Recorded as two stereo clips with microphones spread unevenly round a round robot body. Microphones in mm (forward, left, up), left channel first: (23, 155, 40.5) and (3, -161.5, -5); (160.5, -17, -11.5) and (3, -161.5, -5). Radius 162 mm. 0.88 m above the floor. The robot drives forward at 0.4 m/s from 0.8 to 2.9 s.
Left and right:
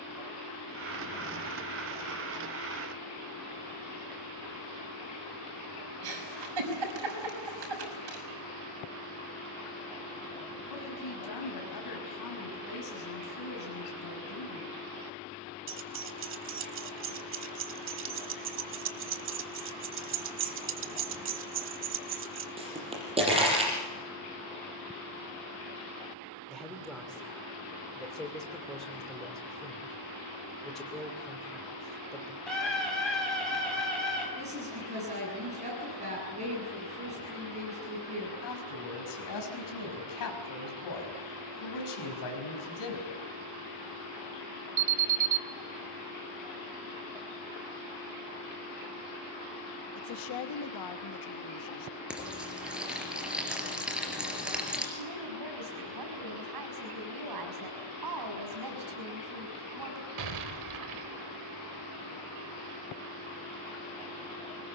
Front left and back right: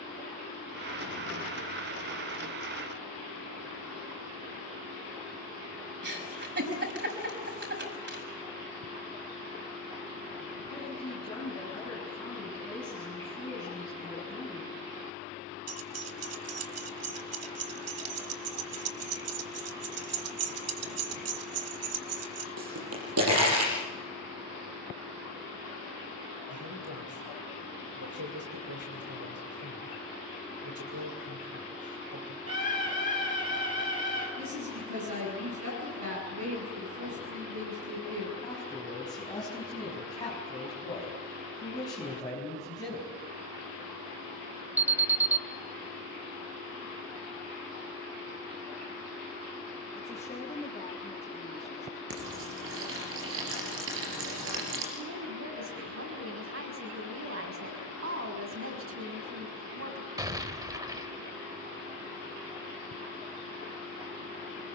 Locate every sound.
6.0 s a giggle: 105° right, 6 m
10.7 s a woman speaking: 120° left, 7 m
15.7 s keys jangling: 150° right, 1.1 m
22.6 s a pop: 170° right, 6.5 m
26.5 s a man speaking: 175° left, 2.5 m
32.5 s a scream: 175° left, 8 m
34.4 s a woman speaking: 165° right, 9 m
38.4 s a man speaking: 120° left, 5.5 m
44.8 s an alarm: 55° right, 1.5 m
50.0 s a woman speaking: 110° left, 1.1 m
52.1 s frying: 175° left, 3.5 m
55.0 s a woman speaking: 120° right, 5.5 m
60.2 s an explosion: 65° right, 1.0 m